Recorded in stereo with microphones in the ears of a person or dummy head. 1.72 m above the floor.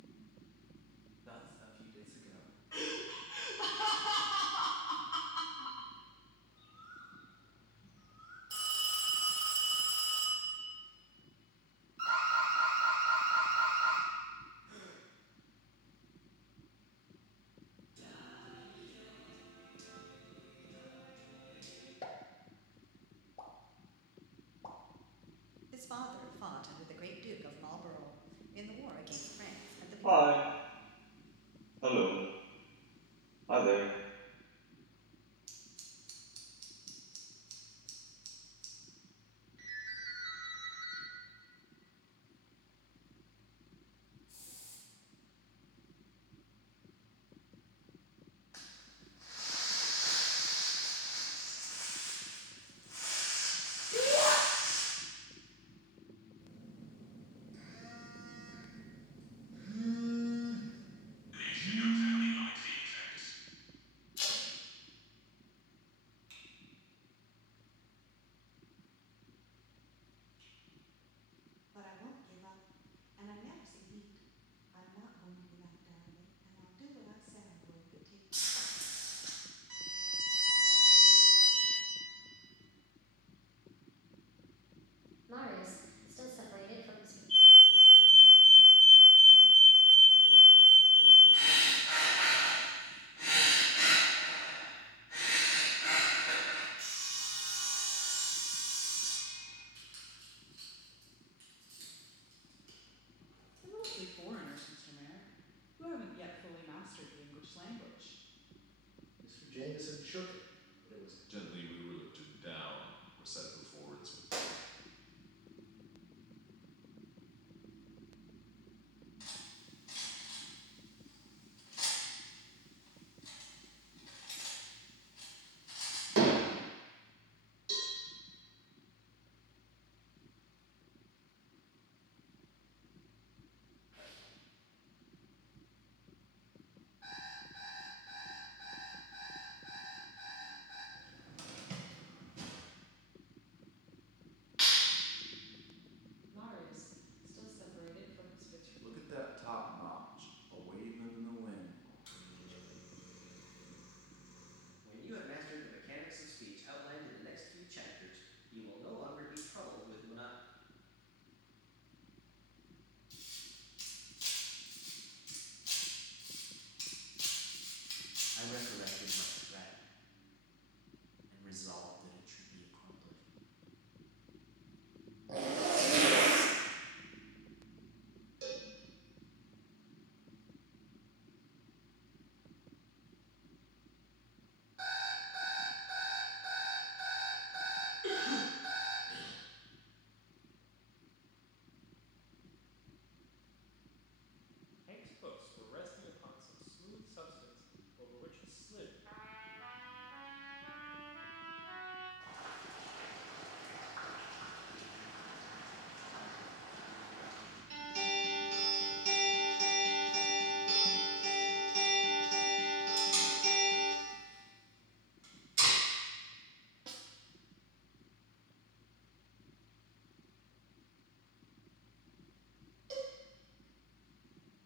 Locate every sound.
1.2 s a man speaking: 5° left (ahead or behind), 1.0 m; by 2.6 s 45° right (ahead or behind), 2.0 m
2.7 s laughter: 20° left (ahead or behind), 0.6 m
6.5 s a bird: 15° left (ahead or behind), 1.1 m
8.5 s a phone ringing: 30° right (ahead or behind), 1.3 m
12.0 s an alarm: 55° right (ahead or behind), 1.7 m
14.7 s a gasp: 75° right (ahead or behind), 0.9 m
18.0 s singing: 60° right (ahead or behind), 1.4 m
22.0 s a pop: 30° left (ahead or behind), 0.5 m
25.7 s a woman speaking: 70° right (ahead or behind), 0.6 m
29.1 s laughter: 45° right (ahead or behind), 1.1 m
35.5 s scissors: 65° right (ahead or behind), 0.7 m
39.6 s a ringtone: 65° right (ahead or behind), 1.6 m
44.3 s a hiss: 55° left (ahead or behind), 0.9 m
48.5 s crumpling: 20° left (ahead or behind), 0.5 m
53.9 s a shout: 50° left (ahead or behind), 0.9 m
56.4 s a phone buzzing: 65° right (ahead or behind), 1.6 m
61.3 s whispering: 80° left, 0.6 m
64.2 s tape being pulled: 60° left (ahead or behind), 0.6 m
66.3 s typing on a keyboard: 70° right (ahead or behind), 1.3 m
71.7 s a woman speaking: 20° right (ahead or behind), 1.7 m
78.3 s frying: 30° right (ahead or behind), 1.8 m
79.7 s a violin: 60° right (ahead or behind), 0.8 m
85.3 s a woman speaking: 15° right (ahead or behind), 1.0 m
87.3 s a fire alarm: 5° left (ahead or behind), 1.8 m
91.3 s breathing: 20° left (ahead or behind), 1.0 m
96.8 s sawing: 35° right (ahead or behind), 0.8 m
99.8 s a squeak: 60° right (ahead or behind), 1.4 m
103.6 s a woman speaking: 10° left (ahead or behind), 0.6 m
109.2 s a man speaking: 20° right (ahead or behind), 1.1 m
111.3 s a man speaking: 10° right (ahead or behind), 1.3 m
114.3 s a gunshot: 80° right, 1.6 m
119.2 s cutlery clinking: 20° left (ahead or behind), 1.6 m
126.2 s hammering: 65° right (ahead or behind), 1.4 m
127.7 s a cowbell: 35° right (ahead or behind), 1.8 m
133.9 s a squeak: 15° right (ahead or behind), 1.6 m
137.0 s an alarm clock: 10° left (ahead or behind), 1.7 m
140.9 s a cupboard door: 50° right (ahead or behind), 1.0 m
144.6 s a clap: 5° left (ahead or behind), 1.9 m
146.3 s a woman speaking: 30° right (ahead or behind), 1.7 m
148.8 s a man speaking: 65° right (ahead or behind), 0.6 m
151.8 s a microwave: 25° left (ahead or behind), 1.1 m
154.8 s a man speaking: 70° right (ahead or behind), 1.8 m
159.4 s a pop: 40° left (ahead or behind), 0.6 m
163.1 s a camera shutter: 15° left (ahead or behind), 1.2 m
168.3 s a man speaking: 70° right (ahead or behind), 1.2 m
175.3 s a zipper: 45° right (ahead or behind), 0.7 m
178.4 s a cowbell: 65° right (ahead or behind), 1.0 m
184.8 s an alarm clock: 60° right (ahead or behind), 1.8 m
188.0 s a cough: 60° right (ahead or behind), 1.9 m
194.9 s a man speaking: 40° left (ahead or behind), 0.5 m
199.1 s a trumpet: 20° right (ahead or behind), 0.7 m
202.2 s boiling: 50° right (ahead or behind), 1.7 m
207.7 s a guitar: 40° right (ahead or behind), 1.0 m
213.0 s tape being pulled: 75° right (ahead or behind), 2 m
216.9 s a snare drum: 30° right (ahead or behind), 0.6 m
222.9 s a cowbell: 50° right (ahead or behind), 1.5 m